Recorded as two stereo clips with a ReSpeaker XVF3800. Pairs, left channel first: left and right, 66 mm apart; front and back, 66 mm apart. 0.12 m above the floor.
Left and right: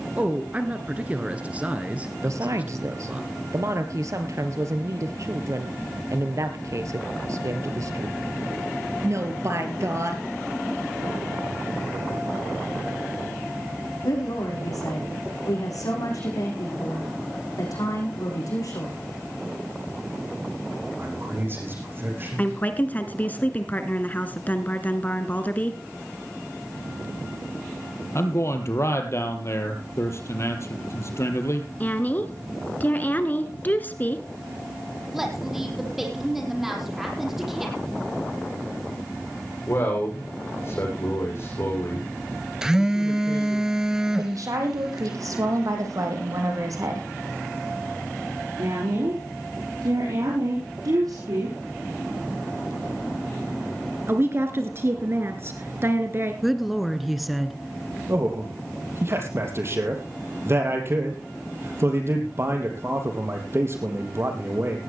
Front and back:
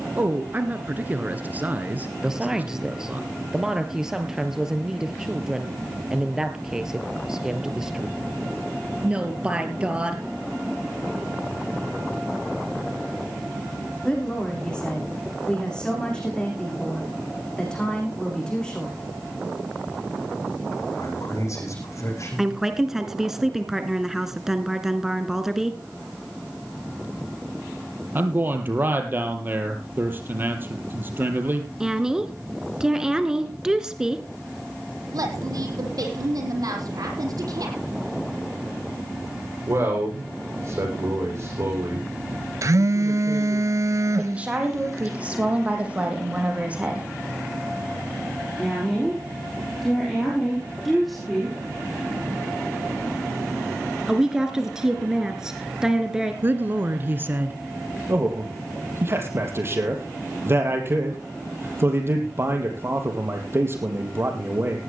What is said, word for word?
Oh, I'm not particular as to size. Besides this, the monarchy sometimes was in need of children, and in that case it would skim to the street. No, by God. Good Lord, he said, we have so much to thank you for. The time will be too short. My Prince, his perfection. I'm quite content to be a sleeping partner in the house of Dunbar, Dunbar, and Balderby. I'm going to ride down there, Thurston answered constrainedly. Annie? Dear Annie, do speak. Let's leave the bacon and the mousetrap and decamp. Well, said Roy slowly. But he shot into a creek swollen by the flood and went over his head. Annie? Dear Annie, do speak. A week after the tea at the manse, Diana Barry... Good Lord, he said. Oh, yes, Master Sheriff, that I could. For they did bind a cloth over my face when they brought me away.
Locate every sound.
0.2 s a man speaking: 140° right, 1.5 m
2.2 s a woman speaking: 100° right, 2 m
9.0 s a woman speaking: 110° right, 3 m
14.0 s a woman speaking: 75° left, 7 m
21.0 s a man speaking: 35° right, 6.5 m
22.4 s a woman speaking: 105° left, 1.3 m
28.1 s a man speaking: 125° left, 3 m
31.8 s a woman speaking: 110° left, 1.4 m
35.1 s a woman speaking: 175° right, 5 m
39.7 s a man speaking: 135° left, 8 m
42.6 s a phone buzzing: 170° right, 0.6 m
44.2 s a woman speaking: 110° right, 4.5 m
48.6 s a woman speaking: 90° right, 6 m
54.1 s a woman speaking: 105° right, 1.5 m
56.4 s a woman speaking: straight behind, 1.4 m
58.1 s a man speaking: 130° right, 3.5 m